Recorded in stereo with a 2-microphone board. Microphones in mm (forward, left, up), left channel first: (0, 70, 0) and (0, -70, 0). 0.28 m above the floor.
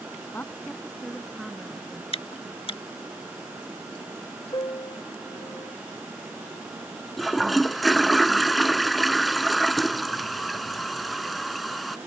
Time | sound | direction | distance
0.3 | a woman speaking | 15° left (ahead or behind) | ?
2.1 | chewing | 40° left (ahead or behind) | ?
4.5 | a piano | 30° left (ahead or behind) | ?
7.2 | a toilet flushing | centre (ahead or behind) | ?